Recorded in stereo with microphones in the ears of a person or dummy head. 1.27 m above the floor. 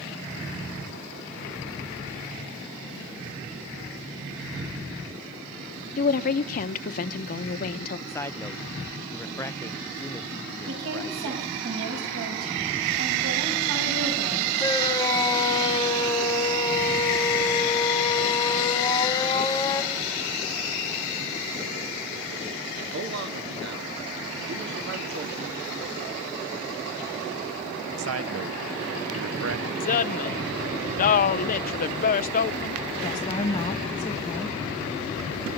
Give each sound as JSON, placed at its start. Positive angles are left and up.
{"t": 6.0, "sound": "a woman speaking", "side_deg": 45, "distance_m": 0.7}
{"t": 8.1, "sound": "a man speaking", "side_deg": 15, "distance_m": 0.9}
{"t": 10.7, "sound": "a woman speaking", "side_deg": -85, "distance_m": 8.5}
{"t": 14.6, "sound": "a shout", "side_deg": 20, "distance_m": 1.7}
{"t": 22.9, "sound": "a man speaking", "side_deg": -65, "distance_m": 2.5}
{"t": 28.0, "sound": "a man speaking", "side_deg": -80, "distance_m": 1.6}
{"t": 29.8, "sound": "a woman speaking", "side_deg": 45, "distance_m": 0.7}
{"t": 33.0, "sound": "a woman speaking", "side_deg": 35, "distance_m": 1.2}